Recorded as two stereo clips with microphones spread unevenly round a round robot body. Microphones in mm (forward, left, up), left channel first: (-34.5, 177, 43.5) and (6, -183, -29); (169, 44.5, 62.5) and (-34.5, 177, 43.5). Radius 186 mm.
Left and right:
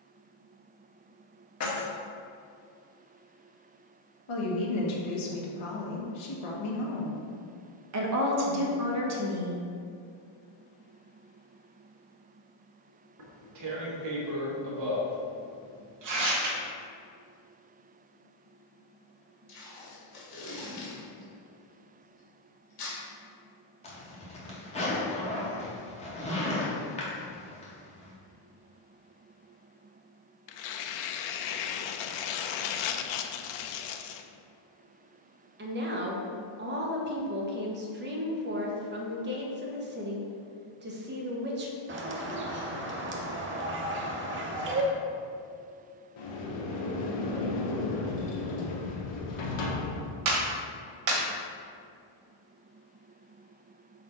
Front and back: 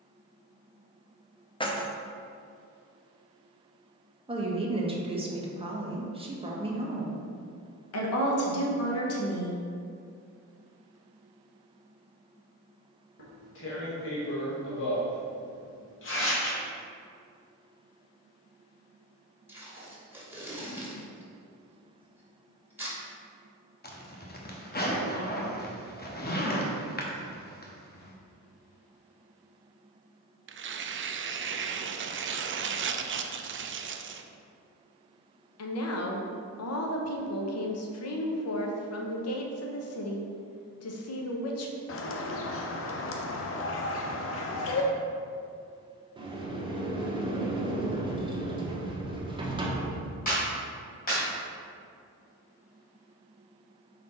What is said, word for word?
Well, you needn't introduce me to Polly. She brought me home. And all to do honor to me. Tearing paper above. And now all the people came streaming forth from the gates of the city to see the witch.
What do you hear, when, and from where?
1.6 s keys jangling: 40° left, 1.0 m
4.3 s a woman speaking: 80° left, 1.5 m
7.9 s a woman speaking: 50° right, 1.0 m
13.2 s tearing paper: 70° right, 1.2 m
19.5 s tape being pulled: 65° left, 2 m
23.8 s a zipper: 20° left, 1.1 m
30.5 s tearing paper: 95° left, 0.5 m
35.6 s a woman speaking: 35° right, 0.9 m
41.9 s a bird: 20° right, 0.5 m
46.2 s a sliding door: 75° left, 1.2 m
50.2 s a clap: 100° right, 1.5 m